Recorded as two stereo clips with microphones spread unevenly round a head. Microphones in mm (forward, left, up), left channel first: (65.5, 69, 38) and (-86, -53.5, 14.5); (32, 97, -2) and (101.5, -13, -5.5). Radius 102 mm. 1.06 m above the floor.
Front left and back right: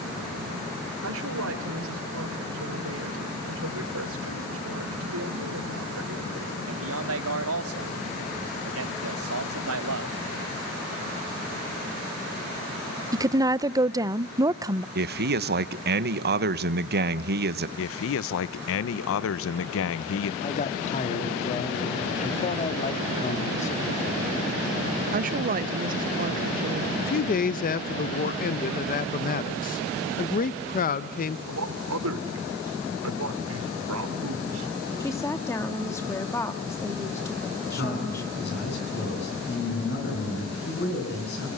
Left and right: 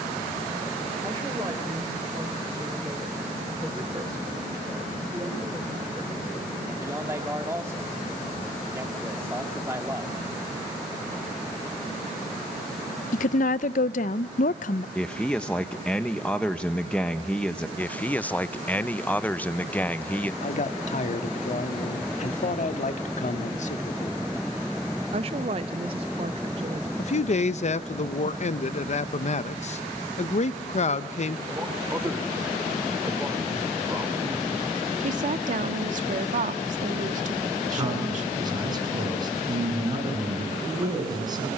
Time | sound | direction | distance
1.0 | a woman speaking | 130° right | 5 m
6.7 | a man speaking | 135° right | 1.9 m
13.1 | a woman speaking | 150° left | 0.5 m
14.9 | a man speaking | 155° right | 1.1 m
17.8 | a man speaking | 40° left | 0.7 m
20.4 | a man speaking | 95° left | 1.7 m
25.1 | a woman speaking | 110° right | 0.5 m
27.0 | a man speaking | 90° left | 0.8 m
31.5 | a man speaking | 140° right | 2.5 m
35.0 | a woman speaking | 40° right | 2 m
37.7 | a man speaking | straight ahead | 9 m